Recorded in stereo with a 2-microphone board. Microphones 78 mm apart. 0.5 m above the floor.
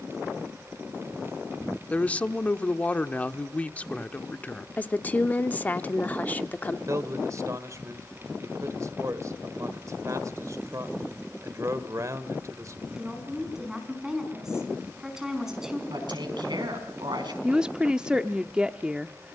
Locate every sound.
1.9 s a woman speaking: 20° left (ahead or behind), 0.9 m
4.8 s a woman speaking: 20° left (ahead or behind), 0.8 m
6.9 s a man speaking: 45° right (ahead or behind), 1.9 m
12.9 s a woman speaking: 5° right (ahead or behind), 5 m
15.9 s a woman speaking: 75° right (ahead or behind), 4.5 m
17.4 s a woman speaking: 10° right (ahead or behind), 0.7 m